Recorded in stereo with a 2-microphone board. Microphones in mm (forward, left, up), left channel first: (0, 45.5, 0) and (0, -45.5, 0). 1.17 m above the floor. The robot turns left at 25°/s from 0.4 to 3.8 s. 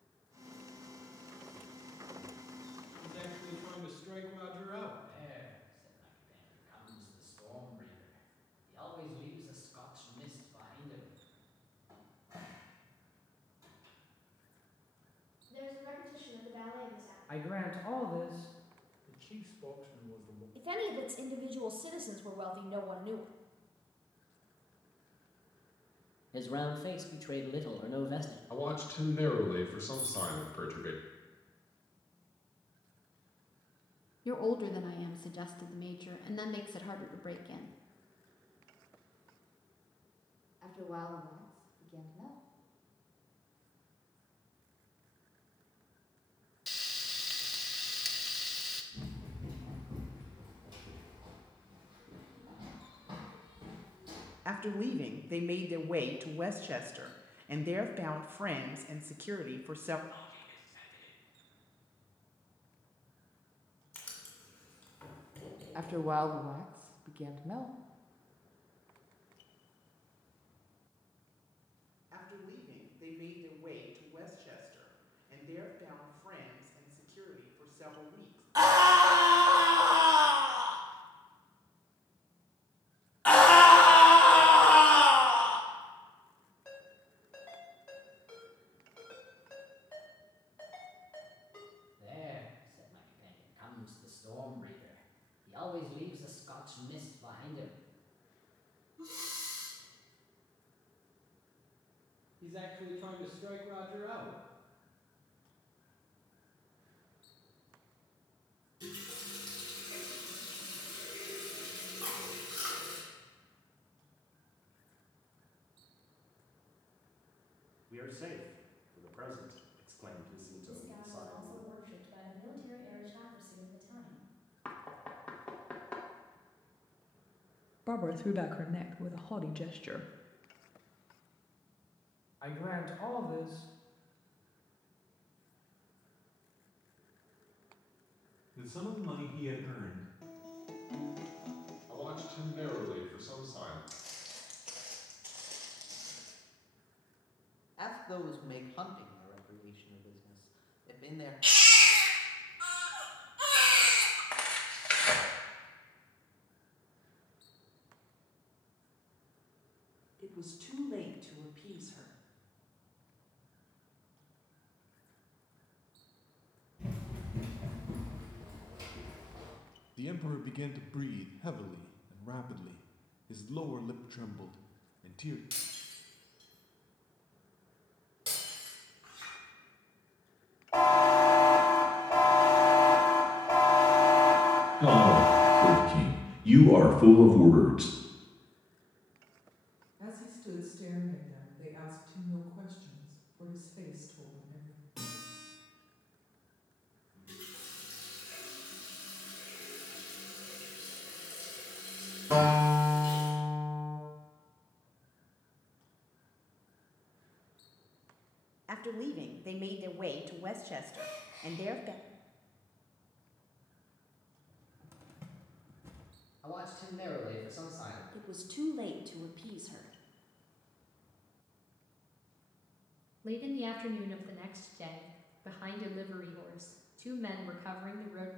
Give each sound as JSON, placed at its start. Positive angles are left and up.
{"t": 3.0, "sound": "a man speaking", "side_deg": 15, "distance_m": 1.8}
{"t": 5.0, "sound": "a man speaking", "side_deg": -10, "distance_m": 2.5}
{"t": 11.9, "sound": "a cupboard door", "side_deg": -40, "distance_m": 1.3}
{"t": 15.5, "sound": "a woman speaking", "side_deg": -75, "distance_m": 1.6}
{"t": 17.3, "sound": "a man speaking", "side_deg": 20, "distance_m": 0.7}
{"t": 19.1, "sound": "a man speaking", "side_deg": 5, "distance_m": 3.0}
{"t": 20.6, "sound": "a woman speaking", "side_deg": -80, "distance_m": 0.8}
{"t": 26.3, "sound": "a man speaking", "side_deg": 45, "distance_m": 0.7}
{"t": 28.5, "sound": "a man speaking", "side_deg": 30, "distance_m": 1.4}
{"t": 29.9, "sound": "keys jangling", "side_deg": -55, "distance_m": 2.0}
{"t": 34.2, "sound": "a woman speaking", "side_deg": 55, "distance_m": 0.6}
{"t": 40.6, "sound": "a woman speaking", "side_deg": -5, "distance_m": 1.7}
{"t": 46.7, "sound": "frying", "side_deg": 0, "distance_m": 0.5}
{"t": 48.9, "sound": "running footsteps", "side_deg": -45, "distance_m": 3.5}
{"t": 54.5, "sound": "a woman speaking", "side_deg": -25, "distance_m": 0.5}
{"t": 60.1, "sound": "whispering", "side_deg": 35, "distance_m": 0.9}
{"t": 63.9, "sound": "writing", "side_deg": 20, "distance_m": 2.0}
{"t": 65.8, "sound": "a woman speaking", "side_deg": -20, "distance_m": 0.6}
{"t": 72.1, "sound": "a woman speaking", "side_deg": -35, "distance_m": 1.4}
{"t": 78.5, "sound": "a scream", "side_deg": -40, "distance_m": 0.9}
{"t": 83.2, "sound": "a scream", "side_deg": 15, "distance_m": 1.2}
{"t": 86.7, "sound": "a ringtone", "side_deg": 15, "distance_m": 3.0}
{"t": 92.0, "sound": "a man speaking", "side_deg": -80, "distance_m": 2.0}
{"t": 99.0, "sound": "breathing", "side_deg": -45, "distance_m": 1.5}
{"t": 102.4, "sound": "a man speaking", "side_deg": -60, "distance_m": 1.1}
{"t": 108.8, "sound": "a running tap", "side_deg": -55, "distance_m": 2.5}
{"t": 112.0, "sound": "chewing", "side_deg": -25, "distance_m": 2.5}
{"t": 117.9, "sound": "a man speaking", "side_deg": -25, "distance_m": 1.1}
{"t": 120.6, "sound": "a woman speaking", "side_deg": -80, "distance_m": 3.0}
{"t": 124.7, "sound": "knocking", "side_deg": 15, "distance_m": 0.9}
{"t": 127.9, "sound": "a woman speaking", "side_deg": 10, "distance_m": 0.5}
{"t": 132.4, "sound": "a man speaking", "side_deg": 50, "distance_m": 1.3}
{"t": 138.6, "sound": "a man speaking", "side_deg": 15, "distance_m": 2.5}
{"t": 140.2, "sound": "a guitar", "side_deg": 10, "distance_m": 0.7}
{"t": 141.9, "sound": "a man speaking", "side_deg": -15, "distance_m": 3.0}
{"t": 143.9, "sound": "footsteps", "side_deg": 5, "distance_m": 1.9}
{"t": 147.8, "sound": "a man speaking", "side_deg": 65, "distance_m": 0.8}
{"t": 151.4, "sound": "a baby crying", "side_deg": -65, "distance_m": 1.0}
{"t": 154.3, "sound": "tearing paper", "side_deg": 15, "distance_m": 1.1}
{"t": 160.2, "sound": "a woman speaking", "side_deg": -10, "distance_m": 2.5}
{"t": 166.8, "sound": "running footsteps", "side_deg": -10, "distance_m": 1.6}
{"t": 170.0, "sound": "a man speaking", "side_deg": 60, "distance_m": 0.5}
{"t": 175.5, "sound": "breaking glass", "side_deg": -75, "distance_m": 2.0}
{"t": 179.0, "sound": "a clink", "side_deg": -70, "distance_m": 3.0}
{"t": 180.7, "sound": "a buzzer", "side_deg": 35, "distance_m": 1.1}
{"t": 184.8, "sound": "a man speaking", "side_deg": -5, "distance_m": 1.5}
{"t": 190.0, "sound": "a woman speaking", "side_deg": -80, "distance_m": 2.5}
{"t": 195.0, "sound": "a guitar", "side_deg": -5, "distance_m": 2.5}
{"t": 197.1, "sound": "a running tap", "side_deg": -20, "distance_m": 3.5}
{"t": 202.3, "sound": "a guitar", "side_deg": -30, "distance_m": 2.0}
{"t": 208.7, "sound": "a woman speaking", "side_deg": -30, "distance_m": 0.6}
{"t": 210.9, "sound": "a gasp", "side_deg": -30, "distance_m": 2.5}
{"t": 214.5, "sound": "a cupboard door", "side_deg": -30, "distance_m": 0.7}
{"t": 216.4, "sound": "a man speaking", "side_deg": 35, "distance_m": 1.9}
{"t": 218.1, "sound": "a woman speaking", "side_deg": -55, "distance_m": 0.8}
{"t": 223.2, "sound": "a woman speaking", "side_deg": -30, "distance_m": 1.0}